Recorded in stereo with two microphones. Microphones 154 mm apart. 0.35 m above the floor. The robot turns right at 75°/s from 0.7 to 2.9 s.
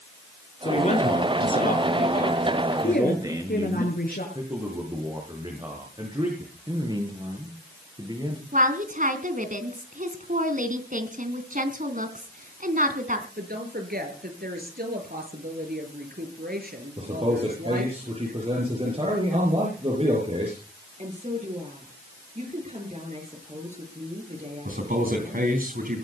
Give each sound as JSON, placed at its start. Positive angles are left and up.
{"t": 0.6, "sound": "a man speaking", "azimuth_deg": 40, "distance_m": 6.5}
{"t": 2.8, "sound": "a woman speaking", "side_deg": 80, "distance_m": 5.5}
{"t": 4.3, "sound": "a man speaking", "side_deg": -30, "distance_m": 5.5}
{"t": 6.7, "sound": "a man speaking", "side_deg": -25, "distance_m": 7.0}
{"t": 8.5, "sound": "a woman speaking", "side_deg": -60, "distance_m": 3.0}
{"t": 13.4, "sound": "a woman speaking", "side_deg": -80, "distance_m": 5.0}
{"t": 17.0, "sound": "a man speaking", "side_deg": -40, "distance_m": 6.5}
{"t": 21.0, "sound": "a woman speaking", "side_deg": -45, "distance_m": 7.0}
{"t": 24.6, "sound": "a man speaking", "side_deg": -65, "distance_m": 3.5}